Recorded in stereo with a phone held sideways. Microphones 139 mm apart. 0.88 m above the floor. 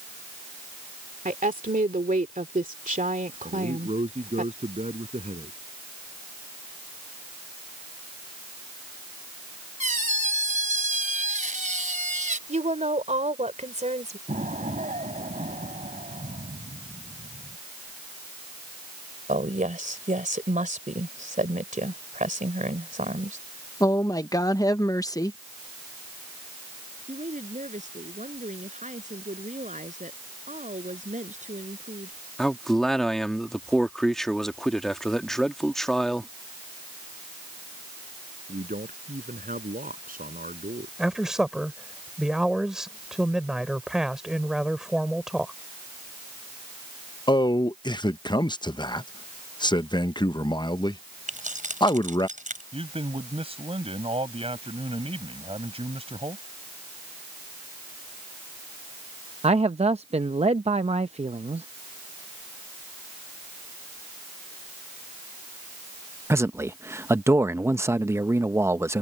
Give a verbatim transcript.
I estimated the weight of this giant clam. Rosie goes to bed with a headache. You will know all what concerns me. Oh, yes, yes, it must be, said Mitya, pressing her in his arms. Oh, my God, have mercy. He waited nervously, wondering if Hyacinth would realize that all was meant to include... How glad I am that the poor creature was acquitted after that dreadful trial. We don't even have locks on our door. After supper, the hours till midnight are passed in rather formal talk. Oh, if it comes to that, said Vancouver mildly, I would rather... You've been with Miss Linden all the afternoon and evening, haven't you, Mister Holt? I have thus been led by my feelings. Presently, a door in one side of the arena wall was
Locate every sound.
1.2 s a woman speaking: 70° right (ahead or behind)
3.5 s a man speaking: 55° right (ahead or behind)
9.8 s a squeak: 65° right (ahead or behind)
12.5 s a woman speaking: 55° right (ahead or behind)
14.3 s an explosion: 65° right (ahead or behind)
19.3 s a woman speaking: 65° right (ahead or behind)
23.8 s a woman speaking: 25° left (ahead or behind)
27.1 s a woman speaking: 60° right (ahead or behind)
32.4 s a man speaking: 5° left (ahead or behind)
38.5 s a man speaking: 85° right
41.0 s a man speaking: 5° right (ahead or behind)
47.3 s a man speaking: 30° left (ahead or behind)
51.3 s keys jangling: 65° right (ahead or behind)
52.7 s a man speaking: 45° right (ahead or behind)
59.4 s a man speaking: 50° right (ahead or behind)
66.3 s a man speaking: 20° right (ahead or behind)